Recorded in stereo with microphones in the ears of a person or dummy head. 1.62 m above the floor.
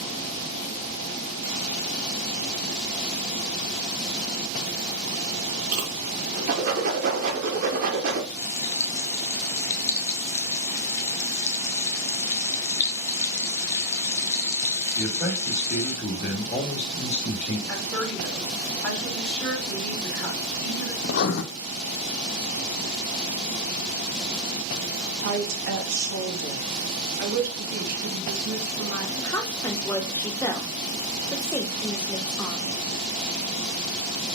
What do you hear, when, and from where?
5.7 s a whoosh: 60° right (ahead or behind), 1.7 m
8.3 s frying: 15° left (ahead or behind), 1.0 m
15.0 s a man speaking: 35° left (ahead or behind), 2 m
17.7 s a woman speaking: centre (ahead or behind), 2.5 m
21.0 s writing: 55° left (ahead or behind), 0.7 m
25.2 s a woman speaking: 65° right (ahead or behind), 2.0 m
27.2 s a woman speaking: 70° right (ahead or behind), 1.4 m
29.2 s a woman speaking: 10° left (ahead or behind), 1.2 m